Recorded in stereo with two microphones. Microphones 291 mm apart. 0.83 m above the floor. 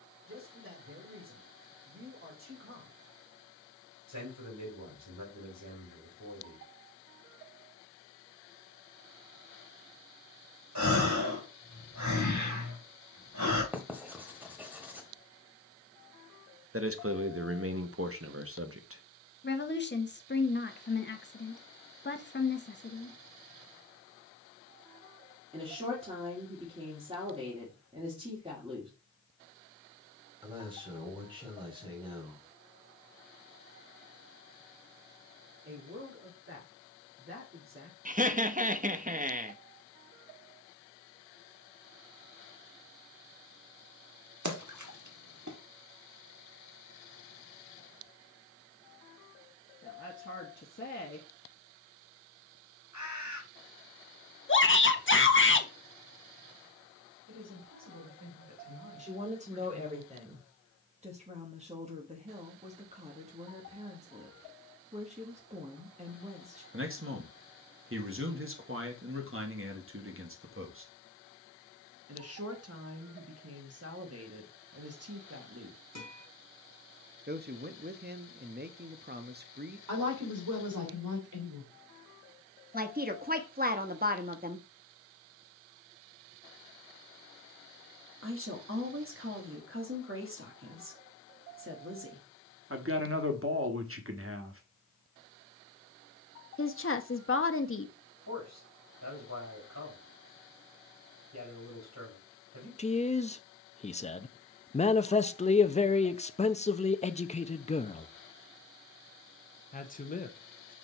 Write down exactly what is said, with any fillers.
Just for that very reason, you are too calm. Send for the midwives and let them examine her before they... That is clearly the remaining portion of our subject. Revolutions spring not from an accident, but from necessity. In a short time, he became salivated, and his teeth got loose. Alas, sir, what shall I say now? A world of fact. That exact... Now, that's hard to say. What are you doing? It is impossible to think of it tonight. She wanted to know everything. Just round the shoulder of the hill was the cottage where her parents lived, where she was born and whence she... The next moment, he resumed his quiet and reclining attitude against the post. In a short time, he became salivated, and his teeth got loose. Those who went with him in making the promise breathed... I like him as well as I can like anyone. My feet are quite flat on the bottom of them. I shall always call you Cousin Greystockings, said Lizzie. I've got another ball which you can have. His chest is broad and deep. Of course, that is why I have come. He added a little sternly. Have you... She is, he said, manifestly a very expensively educated girl. Had to live.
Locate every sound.
0.3 s a man speaking: 45° right (ahead or behind), 2.5 m
4.1 s a man speaking: 70° right (ahead or behind), 4.5 m
10.8 s a gasp: 70° right (ahead or behind), 3 m
13.7 s writing: 5° right (ahead or behind), 1.3 m
16.7 s a man speaking: 50° right (ahead or behind), 0.8 m
19.4 s a woman speaking: 35° left (ahead or behind), 1.0 m
25.5 s a woman speaking: 20° right (ahead or behind), 2.5 m
30.4 s a man speaking: 15° right (ahead or behind), 2.5 m
35.6 s a man speaking: 45° right (ahead or behind), 2 m
38.0 s laughter: 25° right (ahead or behind), 0.7 m
44.5 s a splash: 75° right (ahead or behind), 1.3 m
49.8 s a woman speaking: 35° left (ahead or behind), 1.3 m
52.9 s a bird: 75° right (ahead or behind), 1.7 m
54.5 s a shout: 40° left (ahead or behind), 1.0 m
57.3 s a woman speaking: 65° right (ahead or behind), 4 m
59.0 s a woman speaking: 25° right (ahead or behind), 2.5 m
61.0 s a woman speaking: 20° right (ahead or behind), 1.3 m
66.7 s a man speaking: 45° right (ahead or behind), 1.4 m
72.1 s a woman speaking: 55° right (ahead or behind), 1.4 m
76.0 s a guitar: 65° right (ahead or behind), 4 m
77.3 s a man speaking: 35° right (ahead or behind), 0.7 m
79.9 s a woman speaking: 75° right (ahead or behind), 3.5 m
82.7 s a woman speaking: 30° right (ahead or behind), 1.0 m
88.2 s a woman speaking: 45° right (ahead or behind), 1.9 m
92.7 s a man speaking: 45° right (ahead or behind), 1.2 m
96.6 s a woman speaking: 45° left (ahead or behind), 0.8 m
98.3 s a man speaking: 65° right (ahead or behind), 4.5 m
102.8 s a man speaking: 20° left (ahead or behind), 0.6 m
109.7 s a man speaking: 25° left (ahead or behind), 0.8 m